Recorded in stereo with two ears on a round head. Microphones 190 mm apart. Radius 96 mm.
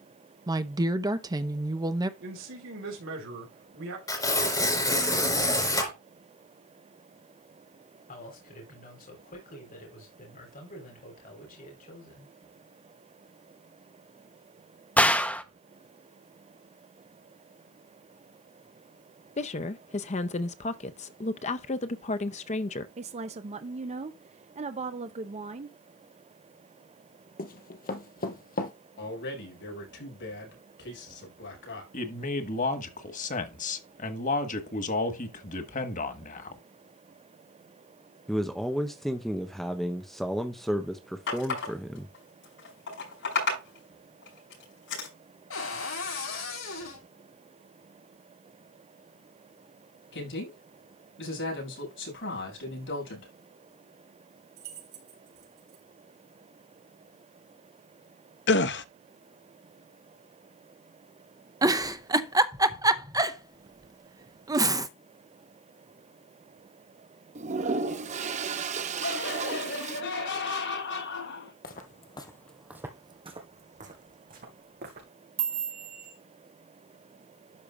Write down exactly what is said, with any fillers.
My dear D'Artagnan, you will never... In seeking this measure, we have... How else could it be known so quickly that it was the Northumberland Hotel which he had chosen? Fisher, his hands in his pockets, looked after the departing stranger. A slice of mutton, you know, and a bottle of good wine. Already there were two bad cases of black eye. It made logical sense, and logic was all he could depend on now. He was always thinking of having solemn service performed for him. Indeed, Missus Adams looked surprised and indulgent.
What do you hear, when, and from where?
0.5 s a woman speaking: 20° right (ahead or behind), 0.9 m
2.2 s a man speaking: 70° right (ahead or behind), 3.5 m
4.1 s tearing paper: 20° left (ahead or behind), 3.5 m
8.1 s a man speaking: 45° left (ahead or behind), 4 m
15.0 s a gunshot: 5° left (ahead or behind), 0.8 m
19.4 s a woman speaking: 30° left (ahead or behind), 0.5 m
23.0 s a woman speaking: 30° right (ahead or behind), 0.6 m
27.4 s running footsteps: 45° left (ahead or behind), 1.3 m
29.0 s a man speaking: 60° left (ahead or behind), 5.5 m
31.9 s a man speaking: 35° left (ahead or behind), 1.3 m
38.3 s a man speaking: centre (ahead or behind), 0.8 m
41.3 s a running tap: 65° left (ahead or behind), 6.5 m
45.5 s a cupboard door: 75° left (ahead or behind), 7 m
50.1 s a woman speaking: 65° left (ahead or behind), 6.5 m
54.6 s keys jangling: 50° right (ahead or behind), 4.5 m
58.5 s a gasp: 55° left (ahead or behind), 0.6 m
61.6 s a giggle: 15° right (ahead or behind), 0.5 m
67.3 s a toilet flushing: 35° right (ahead or behind), 0.8 m
69.0 s laughter: 60° left (ahead or behind), 6.5 m
71.6 s footsteps: 45° left (ahead or behind), 1.7 m; by 75.1 s 50° right (ahead or behind), 4 m
75.4 s a chime: 65° right (ahead or behind), 2.5 m